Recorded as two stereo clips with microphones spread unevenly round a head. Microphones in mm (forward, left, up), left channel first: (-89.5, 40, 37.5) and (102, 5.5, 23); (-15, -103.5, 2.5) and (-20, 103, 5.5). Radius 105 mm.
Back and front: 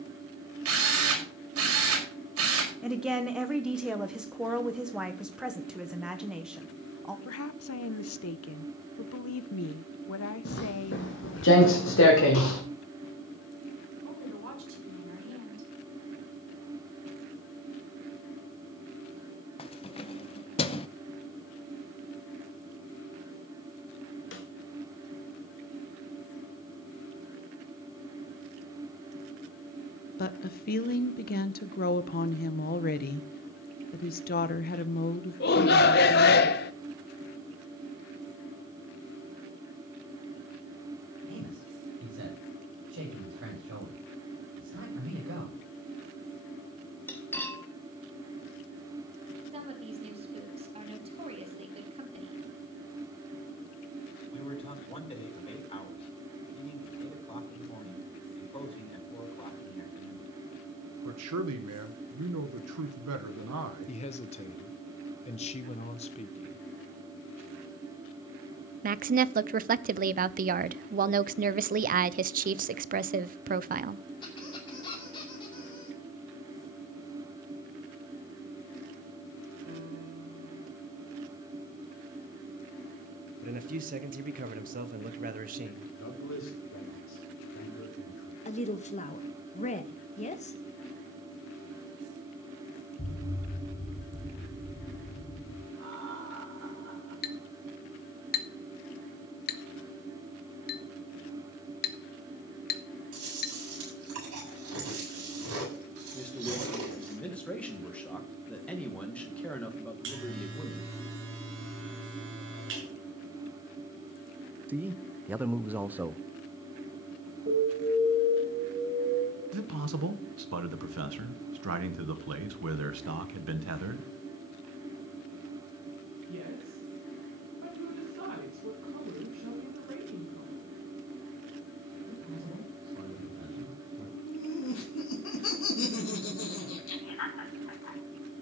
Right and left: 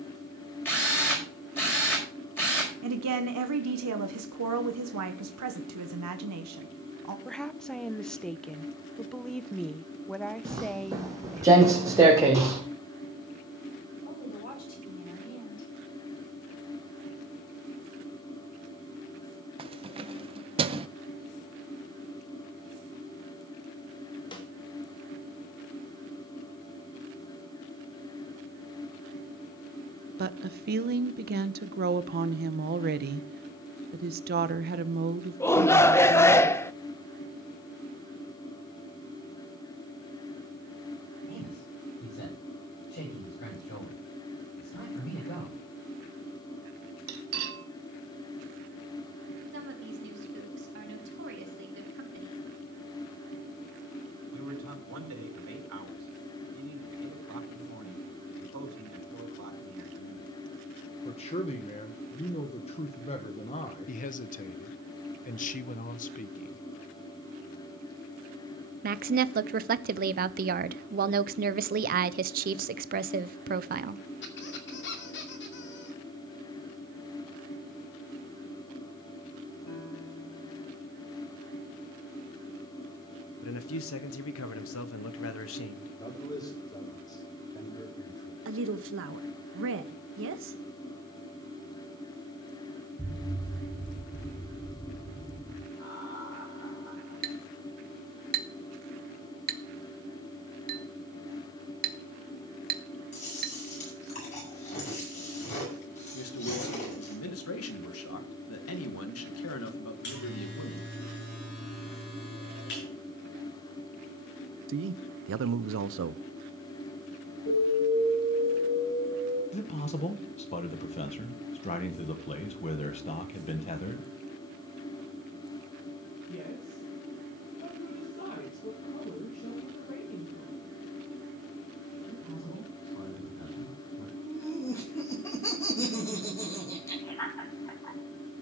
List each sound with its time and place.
0.7 s a drill: 10° right, 5.5 m
2.8 s a woman speaking: 75° left, 1.1 m
7.2 s a woman speaking: 175° right, 0.8 m
10.4 s footsteps: 160° left, 2.5 m; by 12.6 s 165° left, 4 m
14.0 s a woman speaking: 35° right, 7 m
19.6 s keys jangling: 135° left, 0.6 m
24.3 s a snare drum: 155° right, 1.9 m
30.2 s a woman speaking: 130° left, 0.9 m
35.4 s a shout: 165° right, 0.7 m
41.3 s a man speaking: 45° right, 9 m
47.1 s cutlery clinking: 90° left, 1.6 m
49.5 s a woman speaking: 50° left, 3 m
54.3 s a man speaking: 105° left, 5.5 m
61.0 s a man speaking: 25° right, 1.0 m
63.9 s a man speaking: 135° right, 0.6 m
68.8 s a woman speaking: 40° left, 0.6 m
74.2 s a squeak: 125° right, 2.5 m
79.7 s a piano: 60° right, 7.5 m
83.4 s a man speaking: 60° right, 1.1 m
86.0 s a man speaking: 160° right, 3.5 m
88.5 s a woman speaking: 115° left, 1.4 m
93.0 s an explosion: 170° left, 0.6 m
95.8 s laughter: 45° right, 6 m
97.2 s a clink: 135° left, 1.2 m
103.1 s chewing: 30° right, 9 m
106.1 s a man speaking: 105° right, 1.9 m
110.0 s a buzzer: 45° right, 7.5 m
114.7 s a man speaking: 75° left, 0.5 m
117.5 s an alarm: 50° right, 9 m
119.5 s a man speaking: 25° right, 1.4 m
126.3 s a woman speaking: 35° right, 2 m
132.1 s a man speaking: 70° right, 6.5 m
134.1 s laughter: 165° right, 3 m